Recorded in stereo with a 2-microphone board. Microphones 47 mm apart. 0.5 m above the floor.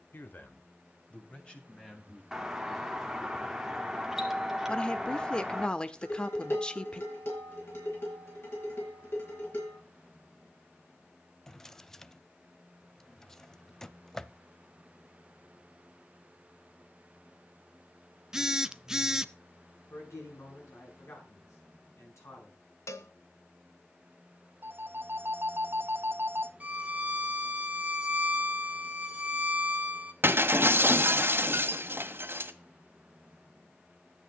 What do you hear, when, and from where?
0.1 s a man speaking: 45° left (ahead or behind), 1.4 m; by 2.2 s 20° left (ahead or behind), 3.5 m
2.3 s a doorbell: 5° right (ahead or behind), 1.8 m
4.7 s a woman speaking: 20° left (ahead or behind), 1.0 m
6.0 s dishes clattering: 55° left (ahead or behind), 7 m
11.5 s a drawer: 10° left (ahead or behind), 0.5 m
18.3 s a phone buzzing: 10° right (ahead or behind), 0.6 m
19.9 s a man speaking: 75° left (ahead or behind), 6.5 m
22.9 s a cowbell: 80° left, 1.2 m
24.6 s a phone ringing: 50° right (ahead or behind), 0.9 m
26.6 s a violin: 30° right (ahead or behind), 1.5 m
30.2 s breaking glass: 50° right (ahead or behind), 1.5 m